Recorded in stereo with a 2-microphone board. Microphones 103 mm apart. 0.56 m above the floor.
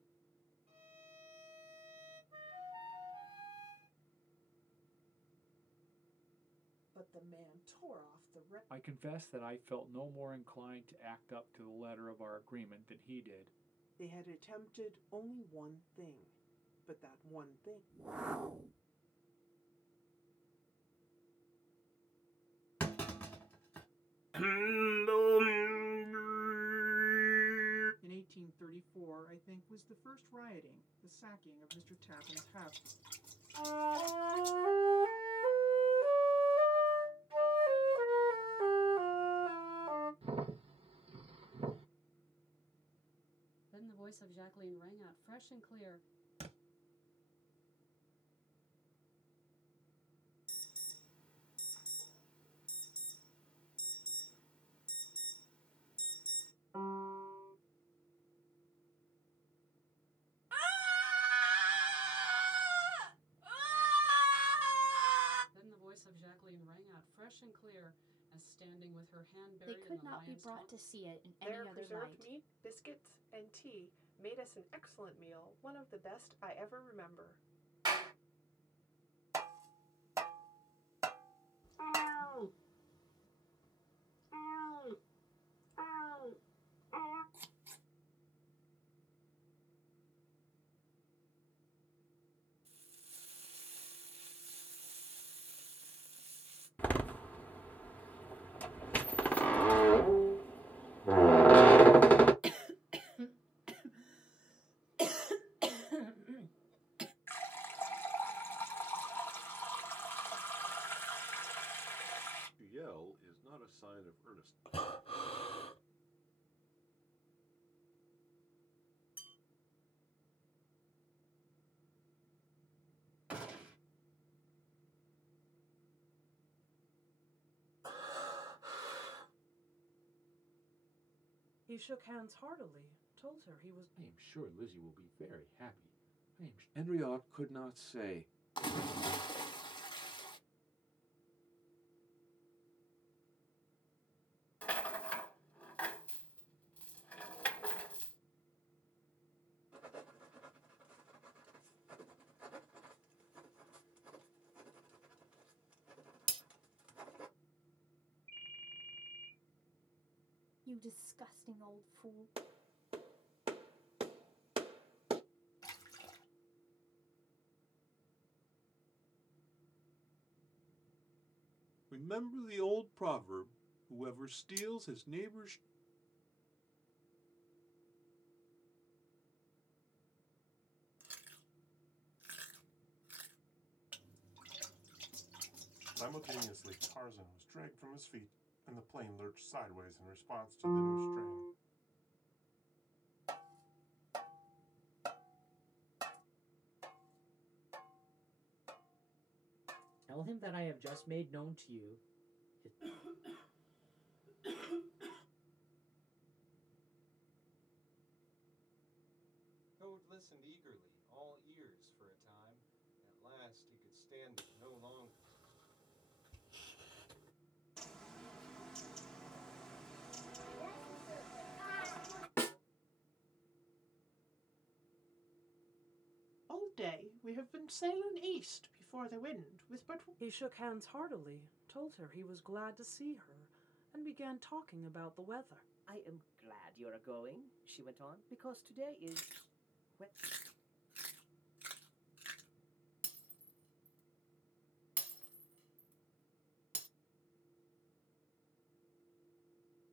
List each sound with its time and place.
0.7 s a violin: 75° right (ahead or behind), 1.1 m
2.3 s a flute: 60° right (ahead or behind), 1.1 m
7.0 s a woman speaking: 50° right (ahead or behind), 1.5 m
8.7 s a man speaking: 20° right (ahead or behind), 0.6 m
14.0 s a woman speaking: 15° left (ahead or behind), 0.8 m
17.9 s a whoosh: 10° right (ahead or behind), 0.5 m
22.8 s a clunk: 15° left (ahead or behind), 1.5 m
24.3 s singing: centre (ahead or behind), 0.8 m
28.0 s a woman speaking: 20° left (ahead or behind), 1.3 m
31.7 s a splash: 20° left (ahead or behind), 1.4 m
33.5 s a flute: 60° right (ahead or behind), 1.4 m
40.2 s a crack: 70° right (ahead or behind), 0.5 m
43.7 s a woman speaking: 35° left (ahead or behind), 0.9 m
46.4 s a thud: 85° right, 0.8 m
50.5 s an alarm: 10° left (ahead or behind), 0.7 m
56.7 s a piano: 20° right (ahead or behind), 0.9 m
60.5 s a scream: 15° right (ahead or behind), 1.5 m
65.5 s a woman speaking: 50° right (ahead or behind), 1.7 m
69.7 s a woman speaking: 40° right (ahead or behind), 1.1 m
71.4 s a woman speaking: 20° left (ahead or behind), 1.1 m
77.8 s a clap: 40° right (ahead or behind), 1.6 m
79.3 s tapping: 30° right (ahead or behind), 0.7 m
81.6 s a cat meowing: 40° left (ahead or behind), 0.6 m
87.3 s scissors: 20° right (ahead or behind), 0.6 m
92.7 s frying: 80° right, 0.8 m
96.8 s a door slam: 15° left (ahead or behind), 0.7 m
102.4 s a cough: 10° right (ahead or behind), 0.7 m
107.3 s a running tap: 20° left (ahead or behind), 0.6 m
112.6 s a man speaking: 15° right (ahead or behind), 0.8 m
114.7 s breathing: 65° left (ahead or behind), 0.6 m
119.2 s a bell: 15° right (ahead or behind), 1.1 m
123.3 s a gunshot: 10° right (ahead or behind), 1.3 m
127.8 s breathing: 40° right (ahead or behind), 1.4 m
131.7 s a woman speaking: 25° right (ahead or behind), 1.1 m
134.0 s a man speaking: 15° right (ahead or behind), 1.3 m
136.8 s a man speaking: centre (ahead or behind), 0.7 m
138.6 s a splash: 45° left (ahead or behind), 0.5 m
144.6 s a rattle: 15° left (ahead or behind), 0.6 m
149.7 s writing: 10° right (ahead or behind), 1.3 m
156.3 s breaking glass: 55° right (ahead or behind), 1.2 m
158.3 s a ringtone: 55° right (ahead or behind), 1.6 m
160.7 s a woman speaking: 40° right (ahead or behind), 1.0 m
162.4 s a clap: 60° right (ahead or behind), 1.3 m
165.6 s a splash: 35° left (ahead or behind), 0.8 m
171.9 s a man speaking: centre (ahead or behind), 0.7 m
174.6 s cutlery clinking: 60° right (ahead or behind), 1.4 m
181.0 s chewing: 20° right (ahead or behind), 1.0 m
183.9 s a splash: 15° right (ahead or behind), 1.3 m
185.9 s a man speaking: 20° right (ahead or behind), 1.4 m
190.6 s a piano: 35° right (ahead or behind), 1.5 m
193.3 s tapping: 40° right (ahead or behind), 0.9 m
196.8 s tapping: 25° right (ahead or behind), 1.2 m
200.1 s a man speaking: 25° right (ahead or behind), 1.1 m
202.8 s a cough: centre (ahead or behind), 0.7 m
209.8 s a man speaking: 40° right (ahead or behind), 1.6 m
214.4 s writing: 45° right (ahead or behind), 1.6 m
217.8 s a bird: 5° left (ahead or behind), 0.7 m
222.4 s a snare drum: 20° left (ahead or behind), 1.1 m
226.5 s a woman speaking: 5° right (ahead or behind), 1.1 m
230.2 s a woman speaking: 25° right (ahead or behind), 0.8 m
235.9 s a man speaking: 15° right (ahead or behind), 0.6 m
239.1 s chewing: 15° right (ahead or behind), 0.8 m
243.0 s breaking glass: 15° right (ahead or behind), 1.0 m